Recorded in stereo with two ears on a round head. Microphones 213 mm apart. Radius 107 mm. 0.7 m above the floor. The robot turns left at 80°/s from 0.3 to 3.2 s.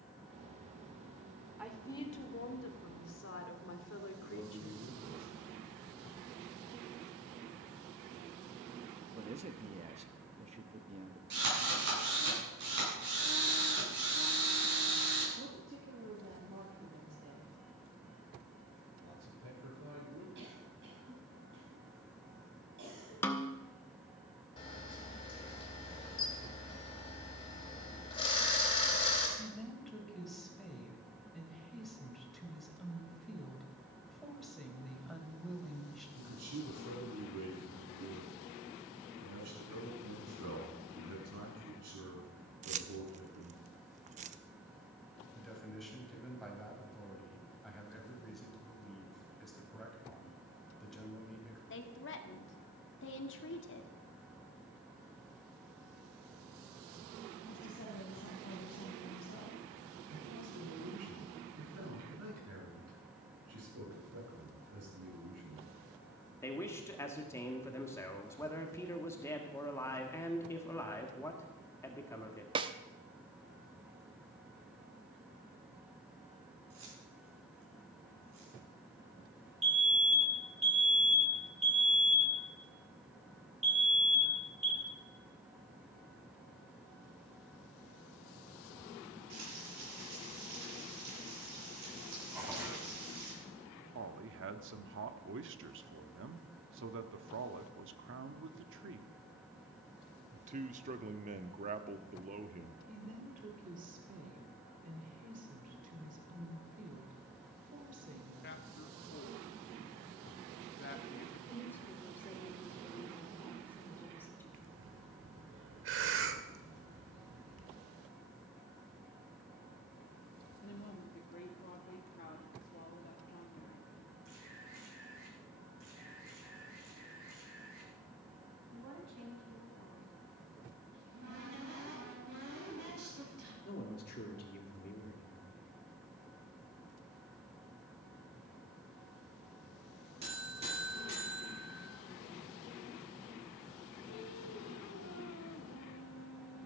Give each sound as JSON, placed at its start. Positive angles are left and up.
{"t": 1.6, "sound": "a woman speaking", "azimuth_deg": -170, "distance_m": 2.0}
{"t": 4.2, "sound": "a man speaking", "side_deg": -65, "distance_m": 10.0}
{"t": 9.1, "sound": "a man speaking", "side_deg": -30, "distance_m": 1.0}
{"t": 11.3, "sound": "a drill", "side_deg": -55, "distance_m": 9.0}
{"t": 15.3, "sound": "a woman speaking", "side_deg": -35, "distance_m": 8.5}
{"t": 19.0, "sound": "a man speaking", "side_deg": -80, "distance_m": 10.0}
{"t": 20.4, "sound": "a cough", "side_deg": -50, "distance_m": 5.5}
{"t": 23.2, "sound": "a snare drum", "side_deg": 10, "distance_m": 0.8}
{"t": 24.6, "sound": "a camera shutter", "side_deg": 20, "distance_m": 3.5}
{"t": 29.4, "sound": "a woman speaking", "side_deg": 0, "distance_m": 3.0}
{"t": 36.2, "sound": "a man speaking", "side_deg": -85, "distance_m": 8.0}
{"t": 42.6, "sound": "keys jangling", "side_deg": -30, "distance_m": 0.6}
{"t": 45.4, "sound": "a man speaking", "side_deg": 0, "distance_m": 4.0}
{"t": 51.7, "sound": "a woman speaking", "side_deg": 55, "distance_m": 1.7}
{"t": 57.5, "sound": "a woman speaking", "side_deg": 50, "distance_m": 3.5}
{"t": 60.1, "sound": "a man speaking", "side_deg": -75, "distance_m": 7.5}
{"t": 66.4, "sound": "a man speaking", "side_deg": 10, "distance_m": 1.6}
{"t": 72.5, "sound": "a snare drum", "side_deg": -20, "distance_m": 0.6}
{"t": 76.7, "sound": "keys jangling", "side_deg": -60, "distance_m": 6.0}
{"t": 79.6, "sound": "a fire alarm", "side_deg": -30, "distance_m": 5.0}
{"t": 89.3, "sound": "frying", "side_deg": -80, "distance_m": 9.5}
{"t": 92.3, "sound": "tearing paper", "side_deg": -10, "distance_m": 6.0}
{"t": 94.0, "sound": "a man speaking", "side_deg": -55, "distance_m": 1.1}
{"t": 100.3, "sound": "a man speaking", "side_deg": -35, "distance_m": 1.0}
{"t": 102.9, "sound": "a woman speaking", "side_deg": -35, "distance_m": 2.0}
{"t": 108.4, "sound": "a man speaking", "side_deg": 50, "distance_m": 1.6}
{"t": 111.5, "sound": "a woman speaking", "side_deg": 10, "distance_m": 2.0}
{"t": 114.5, "sound": "breathing", "side_deg": -60, "distance_m": 1.2}
{"t": 120.6, "sound": "a woman speaking", "side_deg": 40, "distance_m": 1.2}
{"t": 124.2, "sound": "a camera shutter", "side_deg": -65, "distance_m": 8.5}
{"t": 128.7, "sound": "a woman speaking", "side_deg": -75, "distance_m": 4.5}
{"t": 130.9, "sound": "a cupboard door", "side_deg": -45, "distance_m": 4.0}
{"t": 133.6, "sound": "a man speaking", "side_deg": 40, "distance_m": 2.0}
{"t": 140.2, "sound": "a buzzer", "side_deg": -30, "distance_m": 7.0}
{"t": 144.1, "sound": "singing", "side_deg": 75, "distance_m": 1.3}